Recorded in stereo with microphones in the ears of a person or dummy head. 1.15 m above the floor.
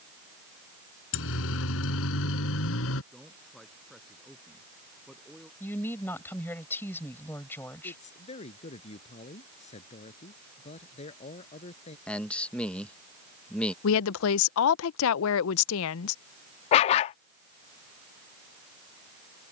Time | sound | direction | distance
1.1 | a siren | 75° left (ahead or behind) | ?
3.1 | a man speaking | centre (ahead or behind) | ?
5.6 | a woman speaking | 10° left (ahead or behind) | ?
7.8 | a man speaking | 35° left (ahead or behind) | ?
12.1 | a man speaking | 5° left (ahead or behind) | ?
13.8 | a woman speaking | 75° left (ahead or behind) | ?
16.7 | a dog barking | 30° left (ahead or behind) | ?